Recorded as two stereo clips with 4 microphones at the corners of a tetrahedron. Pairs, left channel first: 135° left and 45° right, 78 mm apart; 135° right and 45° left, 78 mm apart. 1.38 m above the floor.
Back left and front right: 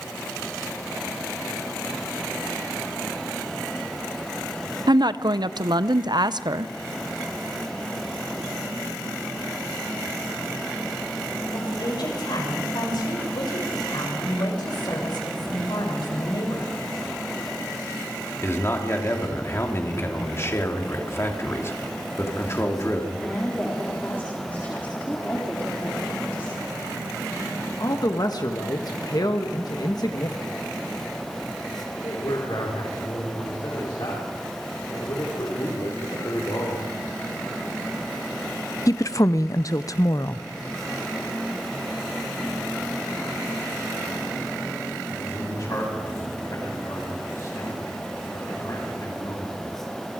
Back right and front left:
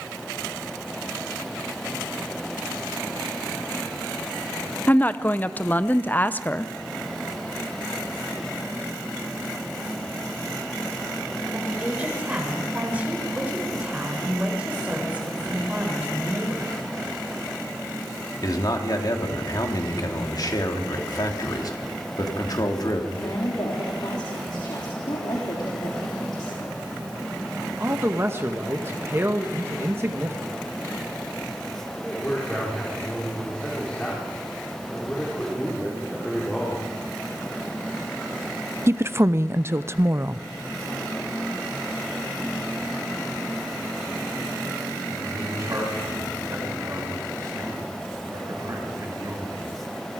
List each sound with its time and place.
4.9 s a woman speaking: 65° right, 0.7 m
11.5 s a woman speaking: 115° left, 7 m
18.4 s a man speaking: 170° right, 3 m
23.1 s a woman speaking: 160° right, 3.5 m
27.8 s a man speaking: 105° left, 1.4 m
32.0 s a man speaking: 150° left, 4 m
38.9 s a woman speaking: 100° left, 0.6 m
45.1 s a man speaking: 90° left, 8 m